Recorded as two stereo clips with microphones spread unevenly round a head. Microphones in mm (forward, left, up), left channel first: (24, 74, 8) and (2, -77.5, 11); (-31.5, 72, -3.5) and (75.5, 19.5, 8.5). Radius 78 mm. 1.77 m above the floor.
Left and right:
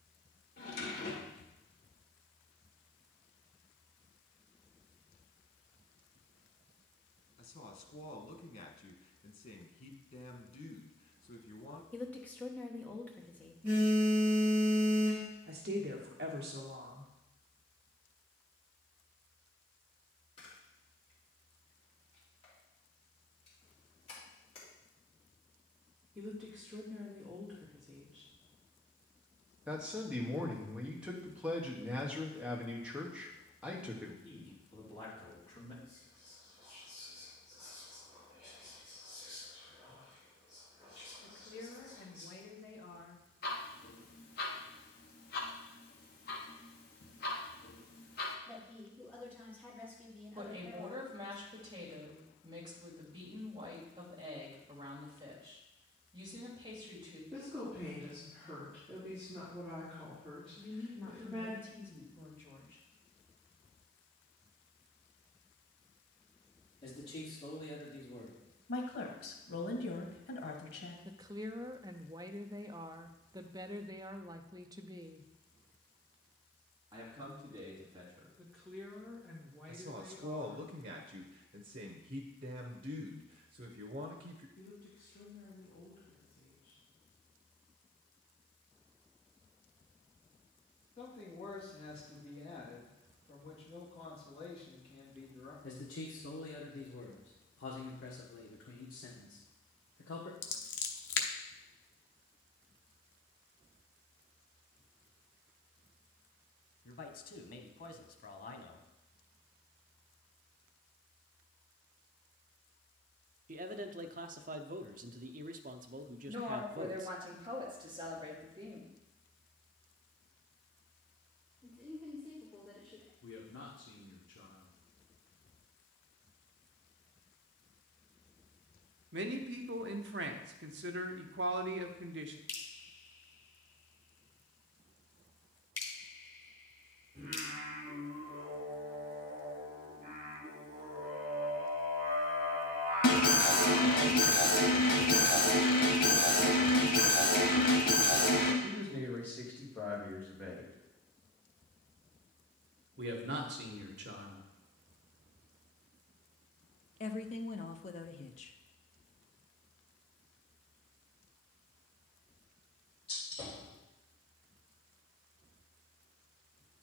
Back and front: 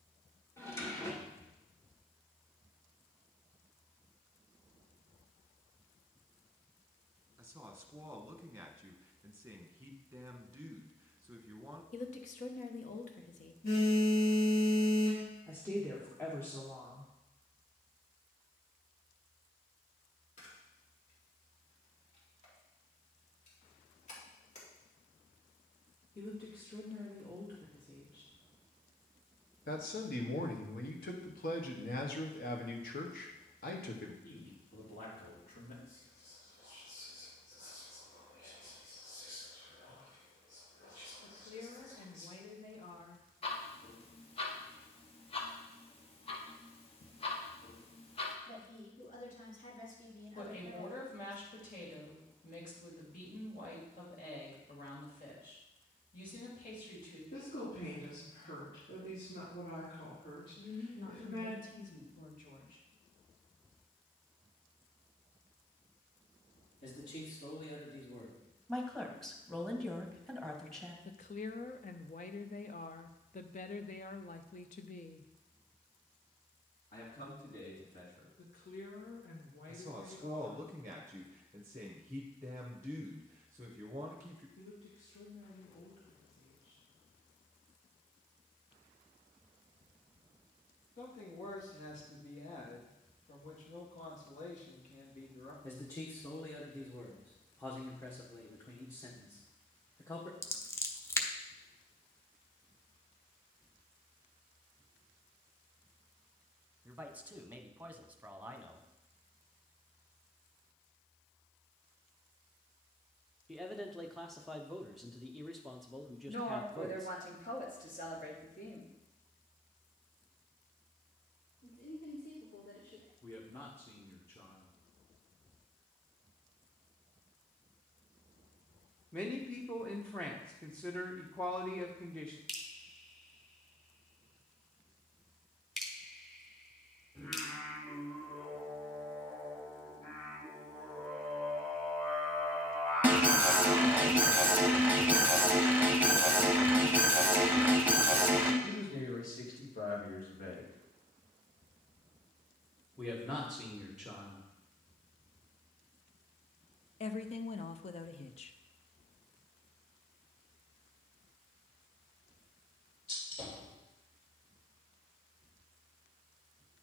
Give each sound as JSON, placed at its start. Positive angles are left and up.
{"t": 0.6, "sound": "a drawer", "azimuth_deg": 85, "distance_m": 2.0}
{"t": 7.4, "sound": "a woman speaking", "azimuth_deg": 40, "distance_m": 1.2}
{"t": 11.9, "sound": "a woman speaking", "azimuth_deg": 160, "distance_m": 1.0}
{"t": 13.6, "sound": "a phone buzzing", "azimuth_deg": 180, "distance_m": 3.5}
{"t": 15.5, "sound": "a woman speaking", "azimuth_deg": -130, "distance_m": 1.4}
{"t": 20.4, "sound": "a camera shutter", "azimuth_deg": 135, "distance_m": 3.0}
{"t": 26.1, "sound": "a woman speaking", "azimuth_deg": 175, "distance_m": 2.5}
{"t": 29.7, "sound": "a man speaking", "azimuth_deg": 180, "distance_m": 1.2}
{"t": 34.2, "sound": "a man speaking", "azimuth_deg": 150, "distance_m": 3.5}
{"t": 35.9, "sound": "whispering", "azimuth_deg": 180, "distance_m": 3.5}
{"t": 41.2, "sound": "a woman speaking", "azimuth_deg": 115, "distance_m": 1.8}
{"t": 43.4, "sound": "ticking", "azimuth_deg": 115, "distance_m": 1.2}
{"t": 48.5, "sound": "a woman speaking", "azimuth_deg": 160, "distance_m": 4.0}
{"t": 50.4, "sound": "a woman speaking", "azimuth_deg": -165, "distance_m": 2.5}
{"t": 57.3, "sound": "a woman speaking", "azimuth_deg": 170, "distance_m": 3.5}
{"t": 60.6, "sound": "a woman speaking", "azimuth_deg": 160, "distance_m": 2.0}
{"t": 66.8, "sound": "a man speaking", "azimuth_deg": 145, "distance_m": 4.5}
{"t": 68.7, "sound": "a woman speaking", "azimuth_deg": 65, "distance_m": 1.9}
{"t": 71.0, "sound": "a woman speaking", "azimuth_deg": -165, "distance_m": 0.5}
{"t": 76.9, "sound": "a man speaking", "azimuth_deg": -165, "distance_m": 3.0}
{"t": 78.4, "sound": "a woman speaking", "azimuth_deg": 170, "distance_m": 2.0}
{"t": 79.7, "sound": "a woman speaking", "azimuth_deg": -90, "distance_m": 0.8}
{"t": 84.6, "sound": "a woman speaking", "azimuth_deg": 120, "distance_m": 2.0}
{"t": 91.0, "sound": "a man speaking", "azimuth_deg": 140, "distance_m": 1.9}
{"t": 95.6, "sound": "a man speaking", "azimuth_deg": 90, "distance_m": 1.6}
{"t": 100.4, "sound": "scissors", "azimuth_deg": 85, "distance_m": 0.9}
{"t": 106.8, "sound": "a man speaking", "azimuth_deg": 50, "distance_m": 1.1}
{"t": 113.5, "sound": "a man speaking", "azimuth_deg": -110, "distance_m": 0.6}
{"t": 116.3, "sound": "a woman speaking", "azimuth_deg": -160, "distance_m": 1.8}
{"t": 121.6, "sound": "a woman speaking", "azimuth_deg": 170, "distance_m": 1.4}
{"t": 123.2, "sound": "a man speaking", "azimuth_deg": 85, "distance_m": 1.4}
{"t": 129.1, "sound": "a man speaking", "azimuth_deg": -120, "distance_m": 0.8}
{"t": 132.5, "sound": "dripping", "azimuth_deg": 50, "distance_m": 1.4}
{"t": 137.2, "sound": "singing", "azimuth_deg": -120, "distance_m": 1.9}
{"t": 143.0, "sound": "an alarm", "azimuth_deg": 50, "distance_m": 1.1}
{"t": 148.6, "sound": "a man speaking", "azimuth_deg": 160, "distance_m": 2.5}
{"t": 153.0, "sound": "a man speaking", "azimuth_deg": -110, "distance_m": 1.4}
{"t": 157.0, "sound": "a woman speaking", "azimuth_deg": 125, "distance_m": 0.6}
{"t": 163.1, "sound": "a gunshot", "azimuth_deg": 135, "distance_m": 3.5}